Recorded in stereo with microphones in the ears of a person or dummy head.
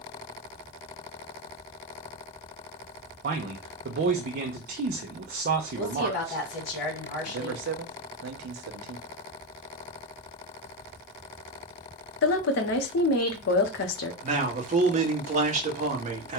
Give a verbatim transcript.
Finally, the boys began to tease him with saucy we'll remarks. We'll see about that, said Sheridan harshly. November seventh, nineteen seventeen. Fill up with a nicely made boiled custard. Now the full meaning flashed upon me.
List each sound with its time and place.
3.2 s a man speaking: 40° right (ahead or behind), 0.6 m
5.8 s a woman speaking: 80° left, 1.8 m
7.2 s a man speaking: 65° right (ahead or behind), 0.7 m
12.2 s a woman speaking: 70° left (ahead or behind), 0.9 m
14.2 s a man speaking: 30° right (ahead or behind), 1.0 m